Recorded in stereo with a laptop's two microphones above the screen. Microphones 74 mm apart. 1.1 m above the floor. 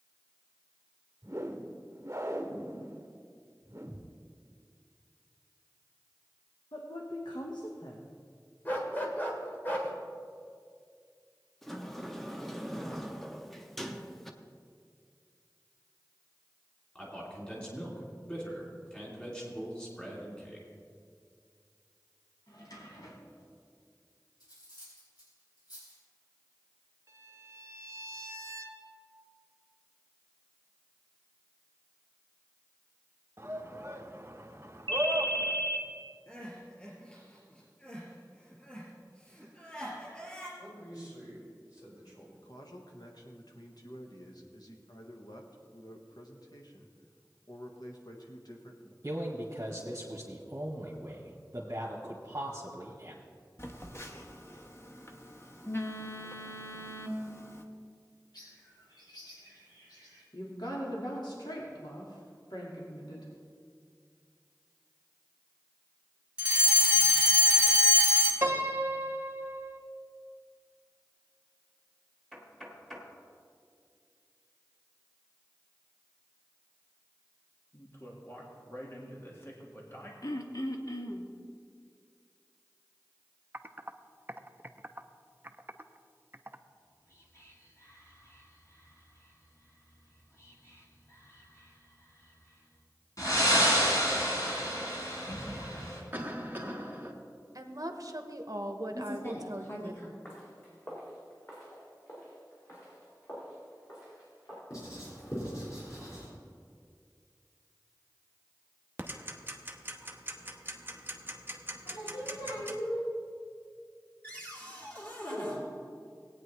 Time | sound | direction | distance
1.2 | a whoosh | 40° right (ahead or behind) | 1.2 m
6.7 | a woman speaking | 80° left | 1.0 m
8.7 | a dog barking | 25° left (ahead or behind) | 1.7 m
11.6 | a sliding door | 5° left (ahead or behind) | 0.6 m
16.9 | a man speaking | 20° left (ahead or behind) | 3 m
22.5 | a drawer | 60° left (ahead or behind) | 3 m
24.4 | cutlery clinking | 70° left (ahead or behind) | 4.5 m
27.1 | a violin | 40° right (ahead or behind) | 0.8 m
33.4 | a shout | 35° right (ahead or behind) | 1.2 m
34.9 | a ringtone | 75° right (ahead or behind) | 0.8 m
36.3 | crying | 20° left (ahead or behind) | 3.5 m
40.6 | a man speaking | 65° left (ahead or behind) | 5 m
42.3 | a man speaking | 65° left (ahead or behind) | 1.4 m
49.0 | a man speaking | 45° right (ahead or behind) | 1.5 m
53.6 | a phone buzzing | 35° left (ahead or behind) | 0.7 m
58.3 | a bird | 80° left | 3 m
60.3 | a woman speaking | 75° left (ahead or behind) | 2.0 m
66.4 | a fire alarm | 15° right (ahead or behind) | 1.8 m
68.4 | a piano | 35° right (ahead or behind) | 0.9 m
72.3 | knocking | 5° left (ahead or behind) | 1.1 m
77.7 | a man speaking | 35° left (ahead or behind) | 1.8 m
80.2 | throat clearing | 55° left (ahead or behind) | 1.0 m
83.5 | typing on a keyboard | 25° right (ahead or behind) | 0.5 m
86.7 | whispering | 40° left (ahead or behind) | 1.7 m
93.2 | breathing | 50° left (ahead or behind) | 1.9 m
96.1 | a cough | 30° right (ahead or behind) | 1.8 m
97.5 | a woman speaking | 50° right (ahead or behind) | 1.0 m
98.9 | a woman speaking | 35° left (ahead or behind) | 1.3 m
100.2 | footsteps | 30° left (ahead or behind) | 3 m
104.7 | writing | 45° left (ahead or behind) | 3.5 m
109.0 | ticking | 30° right (ahead or behind) | 0.9 m
111.8 | singing | 85° left | 3.5 m
114.2 | a cupboard door | 25° left (ahead or behind) | 3.5 m